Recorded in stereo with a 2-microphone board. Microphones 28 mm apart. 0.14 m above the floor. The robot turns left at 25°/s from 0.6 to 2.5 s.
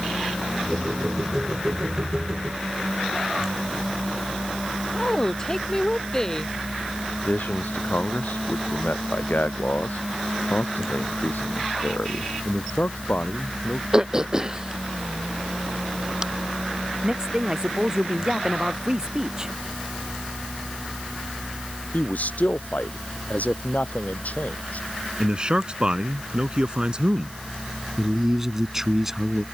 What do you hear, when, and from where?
4.9 s a woman speaking: 20° left (ahead or behind)
7.2 s a man speaking: 85° left
12.4 s a man speaking: 70° left (ahead or behind)
13.9 s throat clearing: 25° right (ahead or behind)
17.0 s a man speaking: 20° right (ahead or behind)
21.9 s a man speaking: 65° left (ahead or behind)
25.2 s a man speaking: 35° right (ahead or behind)
28.0 s a man speaking: 15° right (ahead or behind)